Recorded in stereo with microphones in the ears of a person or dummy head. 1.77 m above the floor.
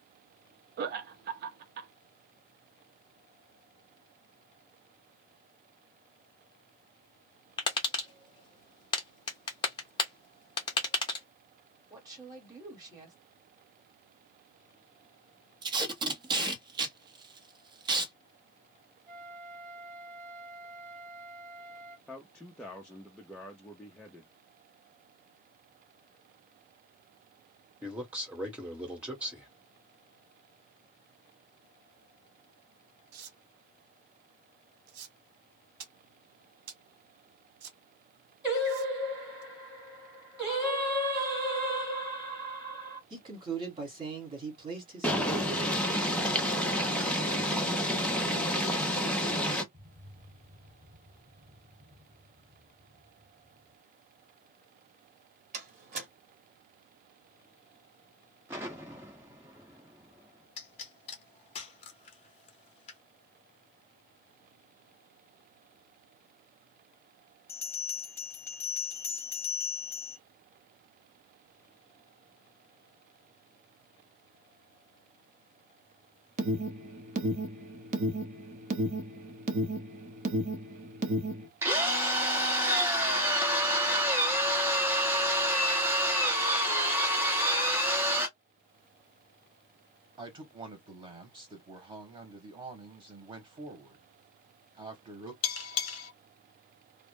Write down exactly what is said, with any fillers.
What shall I do? She asked. About two thousand of the guards were beheaded. He looks a regular little gypsy. He concluded by saying that he placed his... I took one of the lamps that were hung under the awnings and went forward. After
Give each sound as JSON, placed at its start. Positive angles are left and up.
{"t": 0.8, "sound": "laughter", "side_deg": -50, "distance_m": 0.5}
{"t": 7.6, "sound": "tapping", "side_deg": 30, "distance_m": 0.8}
{"t": 11.9, "sound": "a woman speaking", "side_deg": -15, "distance_m": 1.3}
{"t": 15.6, "sound": "tape being pulled", "side_deg": -20, "distance_m": 0.7}
{"t": 19.1, "sound": "a flute", "side_deg": -45, "distance_m": 0.7}
{"t": 22.1, "sound": "a man speaking", "side_deg": 10, "distance_m": 0.5}
{"t": 27.8, "sound": "a man speaking", "side_deg": -5, "distance_m": 1.2}
{"t": 33.1, "sound": "tearing paper", "side_deg": -85, "distance_m": 1.0}
{"t": 38.4, "sound": "singing", "side_deg": -5, "distance_m": 1.5}
{"t": 43.1, "sound": "a man speaking", "side_deg": -20, "distance_m": 1.3}
{"t": 45.0, "sound": "boiling", "side_deg": 15, "distance_m": 0.6}
{"t": 49.7, "sound": "an explosion", "side_deg": -15, "distance_m": 0.6}
{"t": 55.5, "sound": "a door slam", "side_deg": -40, "distance_m": 1.1}
{"t": 58.5, "sound": "an explosion", "side_deg": -10, "distance_m": 1.0}
{"t": 60.6, "sound": "a pop", "side_deg": 40, "distance_m": 0.7}
{"t": 67.5, "sound": "a bell", "side_deg": 20, "distance_m": 1.2}
{"t": 76.4, "sound": "an alarm", "side_deg": -35, "distance_m": 0.8}
{"t": 81.6, "sound": "a drill", "side_deg": -10, "distance_m": 0.9}
{"t": 90.2, "sound": "a man speaking", "side_deg": -25, "distance_m": 0.6}
{"t": 95.4, "sound": "a bell", "side_deg": 85, "distance_m": 0.6}